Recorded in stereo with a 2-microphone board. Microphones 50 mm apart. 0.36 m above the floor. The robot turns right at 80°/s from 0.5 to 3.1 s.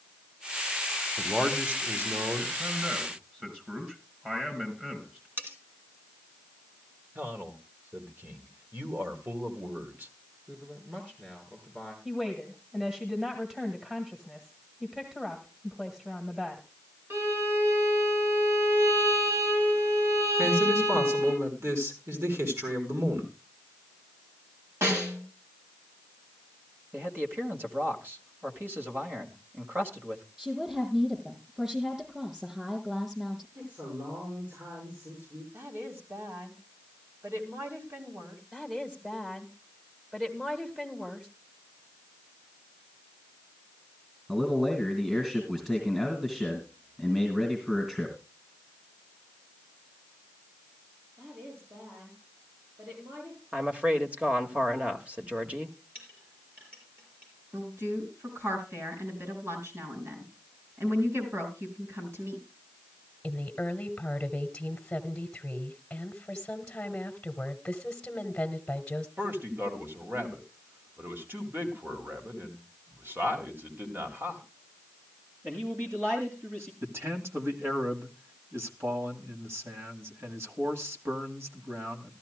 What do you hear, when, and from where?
1.2 s a man speaking: 175° left, 1.8 m; by 2.5 s 80° right, 1.8 m
2.6 s a man speaking: 65° right, 4 m; by 5.3 s 25° right, 4 m
5.4 s cutlery clinking: 50° right (ahead or behind), 2.0 m
7.2 s a man speaking: 45° right (ahead or behind), 1.7 m
10.5 s a man speaking: 35° right (ahead or behind), 4 m
12.1 s a woman speaking: 10° right (ahead or behind), 1.8 m
17.1 s a violin: 65° right (ahead or behind), 3 m
20.4 s a man speaking: 70° right (ahead or behind), 4.5 m
24.8 s a snare drum: 75° right (ahead or behind), 3 m
26.9 s a man speaking: 50° right (ahead or behind), 1.8 m
30.4 s a woman speaking: 15° right (ahead or behind), 5.5 m
33.5 s a man speaking: 80° right, 6.5 m
35.5 s a woman speaking: 60° right (ahead or behind), 3 m
38.5 s a woman speaking: 20° right (ahead or behind), 2 m
44.3 s a man speaking: 10° right (ahead or behind), 3 m
51.2 s a woman speaking: 60° right (ahead or behind), 10 m
53.5 s a woman speaking: 30° right (ahead or behind), 1.2 m
56.0 s a clink: 40° right (ahead or behind), 6 m
57.5 s a woman speaking: 70° right (ahead or behind), 5 m
63.2 s a woman speaking: 25° left (ahead or behind), 1.3 m
69.2 s a man speaking: 50° right (ahead or behind), 2 m
75.4 s a man speaking: 65° right (ahead or behind), 5.5 m
76.8 s a man speaking: 65° right (ahead or behind), 1.9 m